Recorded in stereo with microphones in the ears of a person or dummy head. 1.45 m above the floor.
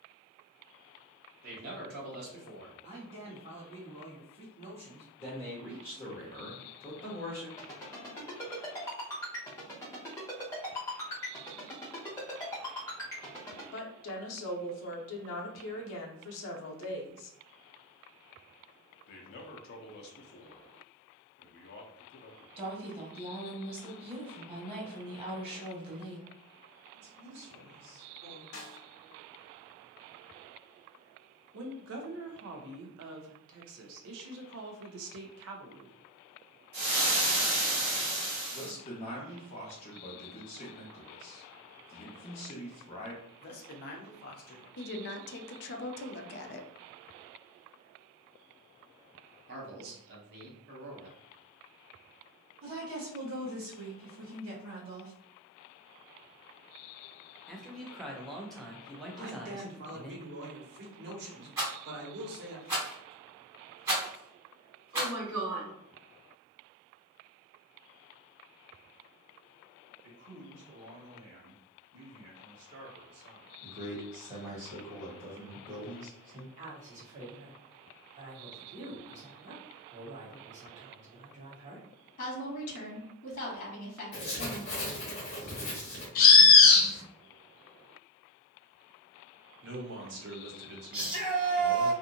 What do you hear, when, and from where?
1.4 s a man speaking: 75° right (ahead or behind), 1.5 m
2.8 s a man speaking: 30° right (ahead or behind), 1.4 m
5.2 s a man speaking: 15° left (ahead or behind), 1.0 m
7.6 s a ringtone: 15° left (ahead or behind), 1.1 m
13.7 s a woman speaking: 80° left, 0.7 m
19.1 s a man speaking: 55° left (ahead or behind), 0.5 m
22.6 s a woman speaking: 30° right (ahead or behind), 1.1 m
26.9 s a woman speaking: 70° right (ahead or behind), 1.4 m
28.5 s a snare drum: 70° left (ahead or behind), 0.9 m
31.5 s a woman speaking: 70° right (ahead or behind), 0.7 m
36.7 s frying: 45° right (ahead or behind), 1.7 m
38.5 s a man speaking: 40° left (ahead or behind), 1.0 m
43.4 s a man speaking: 55° left (ahead or behind), 0.6 m
44.8 s a woman speaking: 55° left (ahead or behind), 0.5 m
49.5 s a man speaking: 60° right (ahead or behind), 1.4 m
52.6 s a woman speaking: 70° right (ahead or behind), 0.9 m
57.5 s a man speaking: centre (ahead or behind), 0.6 m
59.1 s a man speaking: 60° right (ahead or behind), 1.2 m
61.6 s a rattle: 20° right (ahead or behind), 1.4 m
64.9 s a woman speaking: 65° right (ahead or behind), 1.6 m
70.0 s a man speaking: 65° right (ahead or behind), 1.3 m
73.6 s a man speaking: 15° right (ahead or behind), 1.3 m
76.6 s a woman speaking: 40° right (ahead or behind), 1.1 m
82.2 s a woman speaking: 50° left (ahead or behind), 0.9 m
84.1 s writing: 35° left (ahead or behind), 1.0 m
86.2 s a bird: 50° left (ahead or behind), 0.7 m
89.6 s a man speaking: 60° right (ahead or behind), 0.9 m
90.9 s a shout: 25° right (ahead or behind), 1.0 m